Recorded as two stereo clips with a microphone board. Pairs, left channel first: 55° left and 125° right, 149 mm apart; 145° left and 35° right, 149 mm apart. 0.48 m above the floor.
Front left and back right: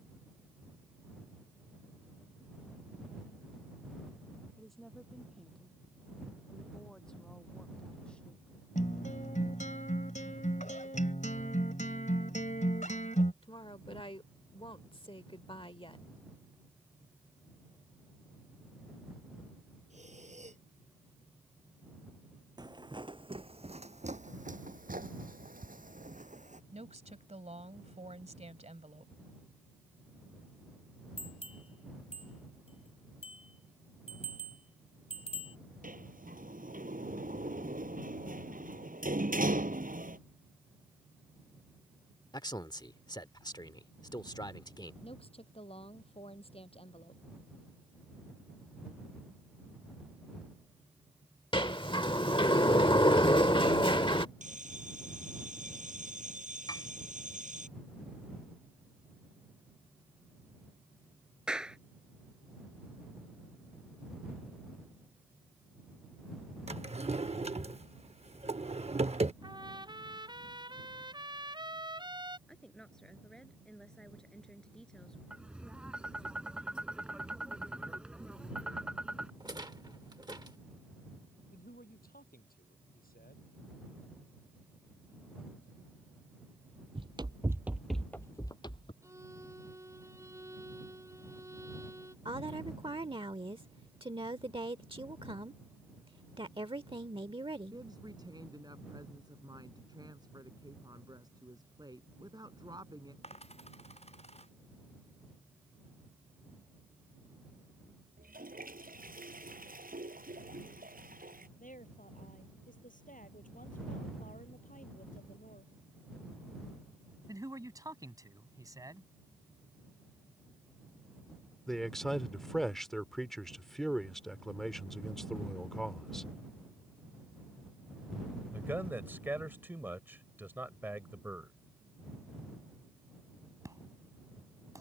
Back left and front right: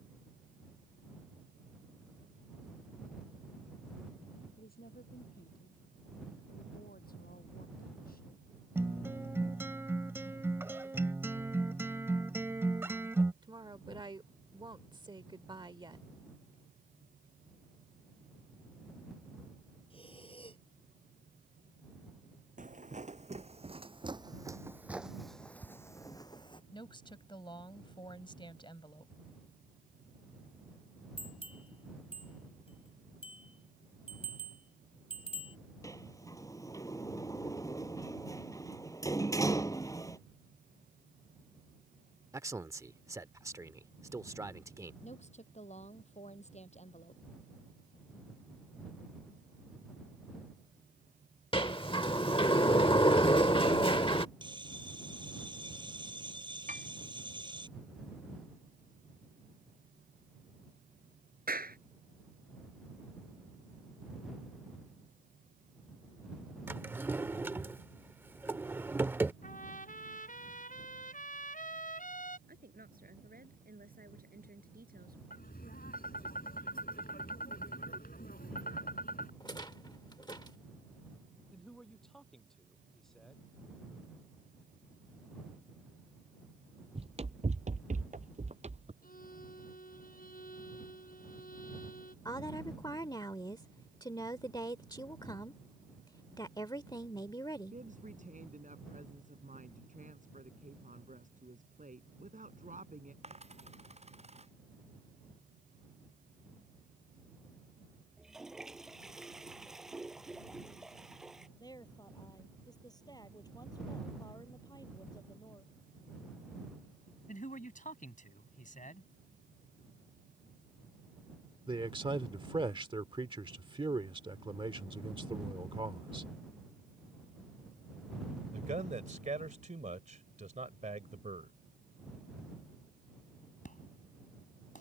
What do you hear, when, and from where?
4.6 s a woman speaking: 145° left; by 8.6 s 140° left
8.8 s a guitar: 40° left
13.4 s a woman speaking: 15° left
19.9 s breathing: 160° right
22.6 s footsteps: 65° right; by 26.6 s 160° right
26.7 s a woman speaking: 160° right
31.2 s a bell: 100° left
35.8 s a sliding door: 145° right
42.3 s a man speaking: 20° left
45.0 s a woman speaking: 105° left
51.5 s a sliding door: 100° left
54.4 s a bell: 95° right
56.7 s a piano: 10° right
61.5 s a clap: 40° right
66.7 s a drawer: 105° right
69.4 s a trumpet: 175° left
72.5 s a woman speaking: 30° right
75.3 s tapping: 150° left
79.4 s a rattle: 170° right
81.5 s a man speaking: 60° left
87.0 s running footsteps: 80° right; by 88.9 s 5° left
89.0 s a violin: 165° left
92.2 s a woman speaking: 160° right
97.7 s a woman speaking: 65° right
103.2 s a dropped coin: 10° left
108.2 s a toilet flushing: 120° right
111.6 s a woman speaking: 80° left
117.3 s a man speaking: 170° left
121.7 s a man speaking: 30° right
128.5 s a man speaking: 50° right
133.7 s an explosion: 170° left